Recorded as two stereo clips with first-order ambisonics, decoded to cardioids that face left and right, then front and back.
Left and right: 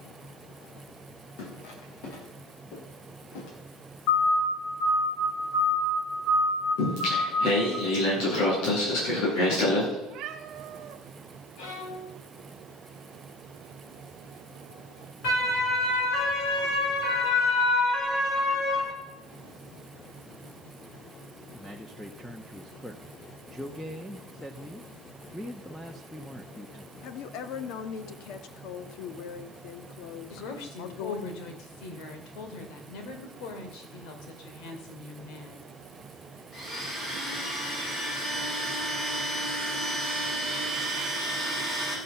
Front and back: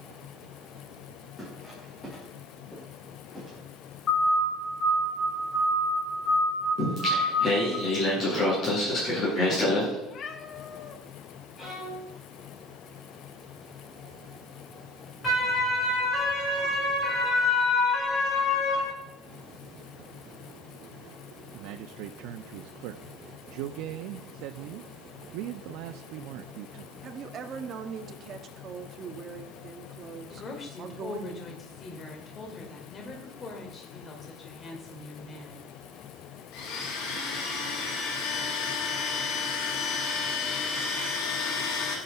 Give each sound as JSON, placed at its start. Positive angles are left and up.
{"t": 1.4, "sound": "footsteps", "azimuth_deg": 75, "distance_m": 9.5}
{"t": 4.1, "sound": "a siren", "azimuth_deg": 60, "distance_m": 5.5}
{"t": 6.8, "sound": "singing", "azimuth_deg": 60, "distance_m": 10.0}
{"t": 10.0, "sound": "a cat meowing", "azimuth_deg": -50, "distance_m": 1.1}
{"t": 11.6, "sound": "a violin", "azimuth_deg": 70, "distance_m": 5.0}
{"t": 15.2, "sound": "a siren", "azimuth_deg": 65, "distance_m": 6.5}
{"t": 21.5, "sound": "a man speaking", "azimuth_deg": 175, "distance_m": 0.7}
{"t": 27.0, "sound": "a woman speaking", "azimuth_deg": 120, "distance_m": 1.4}
{"t": 30.3, "sound": "a woman speaking", "azimuth_deg": 65, "distance_m": 2.5}
{"t": 36.5, "sound": "a blender", "azimuth_deg": 20, "distance_m": 6.0}